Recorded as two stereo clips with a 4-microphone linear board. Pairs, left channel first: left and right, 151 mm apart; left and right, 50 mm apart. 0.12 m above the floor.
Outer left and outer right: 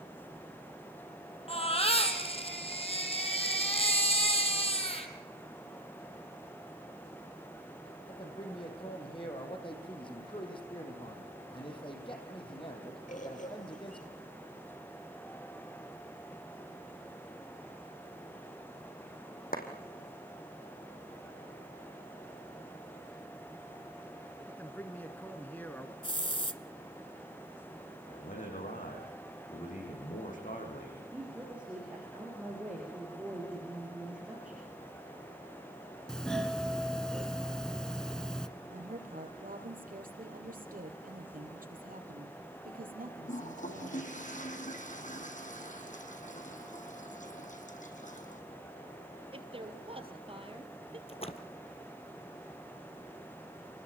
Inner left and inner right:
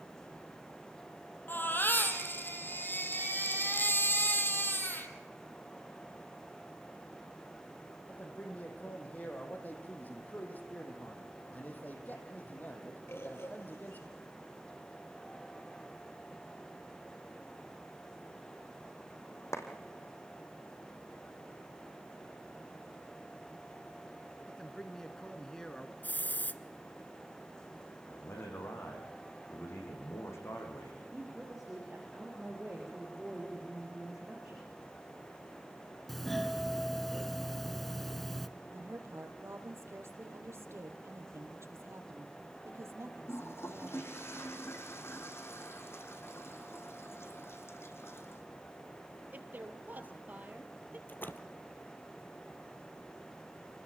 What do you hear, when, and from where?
1.5 s a baby crying: 40° left (ahead or behind), 3.5 m
8.1 s a man speaking: 35° left (ahead or behind), 4.5 m
13.1 s a bird: 60° left (ahead or behind), 3.5 m
19.5 s a clap: 70° left (ahead or behind), 4.5 m
24.5 s a man speaking: 10° left (ahead or behind), 1.5 m
26.0 s a hiss: 35° left (ahead or behind), 1.2 m
28.1 s a man speaking: 60° left (ahead or behind), 8 m
31.1 s a woman speaking: 5° right (ahead or behind), 7 m
36.1 s a doorbell: 5° left (ahead or behind), 1.5 m
38.7 s a woman speaking: 70° right (ahead or behind), 4.5 m
43.3 s a toilet flushing: 55° left (ahead or behind), 3 m
49.3 s a woman speaking: 40° right (ahead or behind), 3 m
51.1 s a splash: 40° left (ahead or behind), 1.6 m